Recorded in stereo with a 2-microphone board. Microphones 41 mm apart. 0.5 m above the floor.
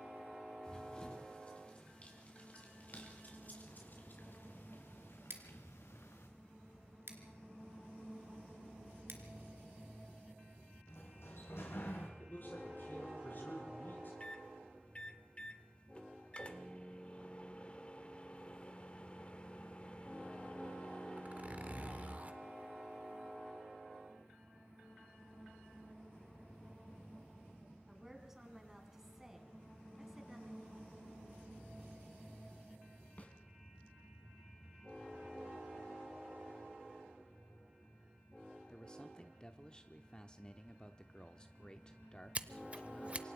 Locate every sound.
0.6 s running footsteps: 20° left (ahead or behind), 6 m; by 6.3 s 80° left, 3 m
5.3 s scissors: 65° right (ahead or behind), 2.5 m
10.9 s a sliding door: 75° left (ahead or behind), 6 m
12.2 s a man speaking: 50° left (ahead or behind), 8 m
14.2 s a microwave: 25° left (ahead or behind), 1.2 m
21.2 s a zipper: 35° right (ahead or behind), 1.2 m
27.9 s a woman speaking: 10° right (ahead or behind), 3.5 m
33.2 s a snare drum: 35° left (ahead or behind), 2.5 m
38.7 s a man speaking: 20° left (ahead or behind), 0.8 m
42.4 s scissors: 30° right (ahead or behind), 0.7 m